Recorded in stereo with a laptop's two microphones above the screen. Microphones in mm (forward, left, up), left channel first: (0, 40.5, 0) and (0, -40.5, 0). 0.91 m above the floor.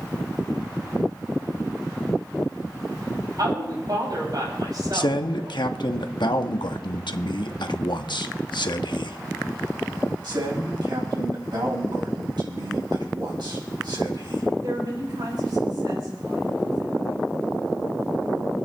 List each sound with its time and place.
3.4 s a woman speaking: 60° right (ahead or behind), 7 m
4.9 s a man speaking: 80° left, 1.1 m
10.2 s a man speaking: 75° right (ahead or behind), 5.5 m
14.6 s a woman speaking: 65° right (ahead or behind), 4 m